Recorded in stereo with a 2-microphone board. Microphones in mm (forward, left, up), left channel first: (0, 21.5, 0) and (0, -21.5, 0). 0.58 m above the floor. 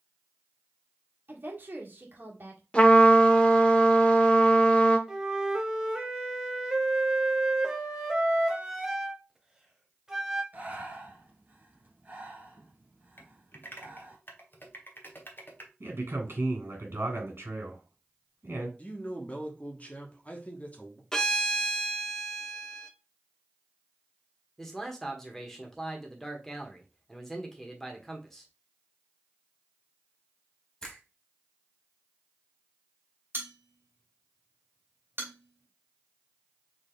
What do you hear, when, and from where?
1.3 s a woman speaking: 45° right (ahead or behind), 1.6 m
2.7 s a trumpet: 20° left (ahead or behind), 0.9 m
5.1 s a flute: 15° right (ahead or behind), 0.9 m
10.5 s breathing: 35° right (ahead or behind), 1.7 m
13.2 s typing on a keyboard: 50° left (ahead or behind), 1.1 m
15.8 s a man speaking: 60° right (ahead or behind), 2.5 m
18.8 s a man speaking: 30° left (ahead or behind), 1.1 m
21.1 s a violin: 15° left (ahead or behind), 0.6 m
24.6 s a man speaking: 10° left (ahead or behind), 1.3 m
30.8 s a finger snap: 15° left (ahead or behind), 2 m
33.3 s a bell: 60° right (ahead or behind), 2.5 m